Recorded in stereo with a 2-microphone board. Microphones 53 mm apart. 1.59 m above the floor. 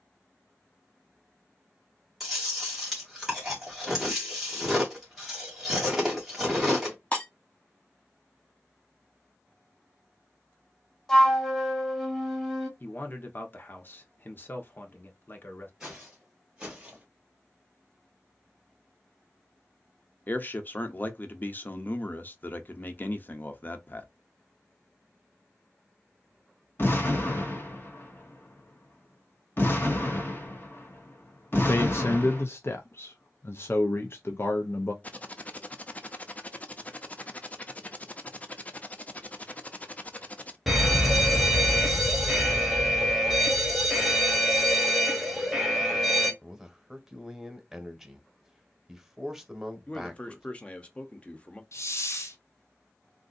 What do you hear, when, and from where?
2.2 s chewing: 5° right (ahead or behind), 2 m
7.1 s breaking glass: 30° left (ahead or behind), 1.5 m
11.1 s a flute: 5° left (ahead or behind), 0.9 m
12.8 s a man speaking: 40° left (ahead or behind), 1.0 m
15.8 s footsteps: 10° right (ahead or behind), 2 m; by 17.1 s 20° right (ahead or behind), 3 m
20.3 s a man speaking: 35° left (ahead or behind), 0.7 m
26.8 s an explosion: 45° left (ahead or behind), 1.1 m
31.7 s a man speaking: 50° left (ahead or behind), 0.5 m
35.0 s typing on a keyboard: 25° left (ahead or behind), 0.5 m
40.7 s an alarm: centre (ahead or behind), 1.2 m
46.4 s a man speaking: 10° right (ahead or behind), 1.0 m
49.9 s a man speaking: 20° left (ahead or behind), 0.8 m
51.7 s a hiss: 65° left (ahead or behind), 0.8 m